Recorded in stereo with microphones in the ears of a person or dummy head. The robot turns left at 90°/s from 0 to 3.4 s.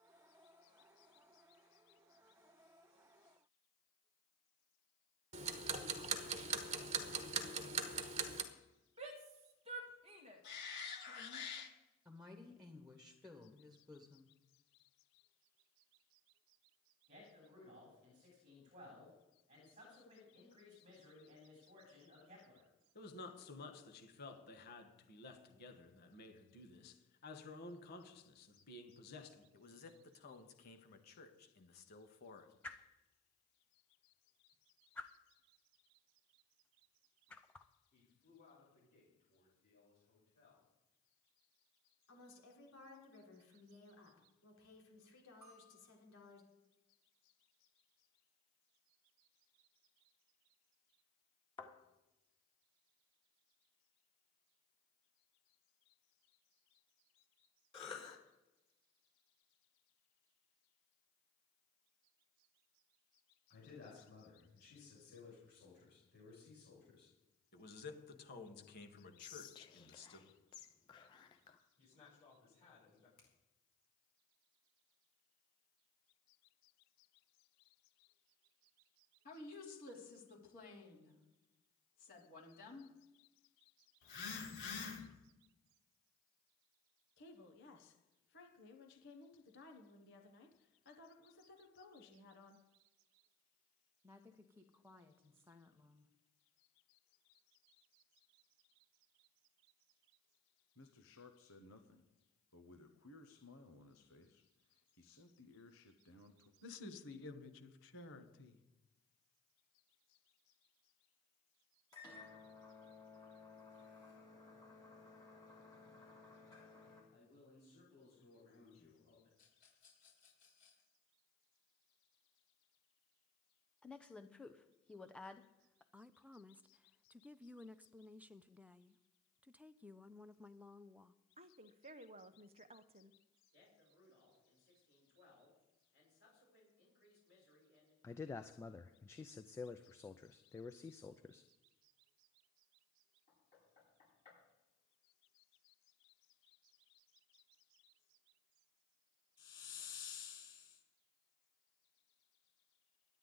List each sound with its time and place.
5.3 s ticking: 35° right (ahead or behind), 1.0 m
9.0 s a shout: 30° right (ahead or behind), 2 m
10.4 s a shout: 60° left (ahead or behind), 2.5 m
12.1 s a woman speaking: centre (ahead or behind), 1.5 m
17.1 s a man speaking: 30° right (ahead or behind), 9.5 m
22.9 s a man speaking: 55° left (ahead or behind), 1.2 m
29.5 s a man speaking: 45° left (ahead or behind), 1.4 m
32.6 s a whoosh: 5° left (ahead or behind), 0.8 m
37.9 s a man speaking: 40° left (ahead or behind), 7.5 m
42.1 s a woman speaking: 70° left (ahead or behind), 4 m
45.4 s a bell: 10° right (ahead or behind), 4.5 m
51.6 s a thud: 30° left (ahead or behind), 1.8 m
57.7 s a cough: 30° left (ahead or behind), 3.5 m
63.5 s a man speaking: 55° left (ahead or behind), 6.5 m
67.5 s a man speaking: 60° left (ahead or behind), 1.6 m
69.2 s whispering: 25° left (ahead or behind), 0.7 m
71.8 s a man speaking: 40° left (ahead or behind), 8.5 m
73.2 s a finger snap: 35° left (ahead or behind), 3 m
79.2 s a woman speaking: 50° left (ahead or behind), 3.5 m
84.0 s a phone buzzing: 60° left (ahead or behind), 3.5 m
87.2 s a woman speaking: 65° left (ahead or behind), 1.1 m
94.0 s a woman speaking: 15° right (ahead or behind), 1.4 m
100.8 s a man speaking: 70° left (ahead or behind), 0.8 m
106.6 s a man speaking: 75° left (ahead or behind), 1.2 m
111.9 s a microwave: 15° left (ahead or behind), 3 m
117.1 s a man speaking: 45° left (ahead or behind), 5 m
119.4 s a rattle: 65° left (ahead or behind), 6.5 m
123.8 s a woman speaking: 5° left (ahead or behind), 0.9 m
125.9 s a woman speaking: 10° right (ahead or behind), 0.6 m
131.4 s a woman speaking: 35° right (ahead or behind), 0.7 m
133.5 s a man speaking: 70° left (ahead or behind), 6.5 m
138.0 s a man speaking: 20° left (ahead or behind), 0.6 m
143.3 s knocking: 45° left (ahead or behind), 10 m
149.4 s a hiss: 25° left (ahead or behind), 7 m